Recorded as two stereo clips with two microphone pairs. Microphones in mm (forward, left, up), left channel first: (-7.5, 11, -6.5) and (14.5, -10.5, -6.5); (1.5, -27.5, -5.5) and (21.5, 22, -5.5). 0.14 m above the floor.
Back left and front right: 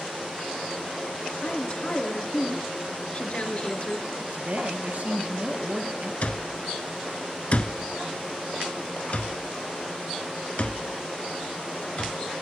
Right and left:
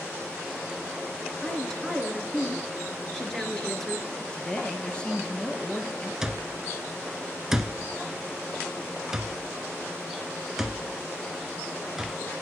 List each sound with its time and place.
1.4 s a woman speaking: 170° left, 2.5 m
4.2 s a woman speaking: 40° right, 2.5 m
6.2 s an alarm clock: 145° left, 0.9 m